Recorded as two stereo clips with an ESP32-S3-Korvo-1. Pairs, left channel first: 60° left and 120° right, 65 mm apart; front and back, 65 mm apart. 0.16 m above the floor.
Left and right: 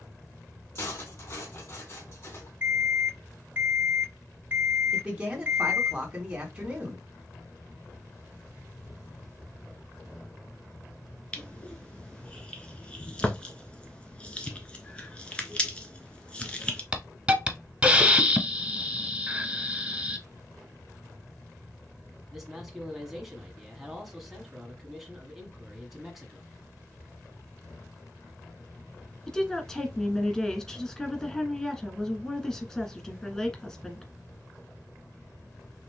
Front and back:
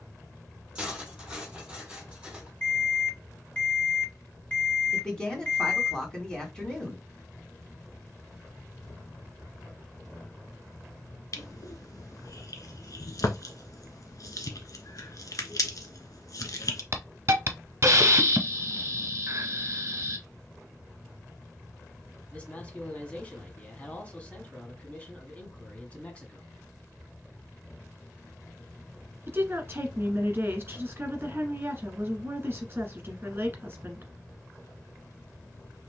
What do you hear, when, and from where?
0.8 s cutlery clinking: 105° left, 3 m
2.6 s an alarm: 65° right, 1.6 m
4.9 s a man speaking: 60° right, 1.8 m
11.3 s crushing: 10° right, 1.0 m
16.9 s a hiss: 175° left, 0.9 m
22.3 s a man speaking: 35° right, 1.4 m
29.3 s a woman speaking: 135° left, 1.4 m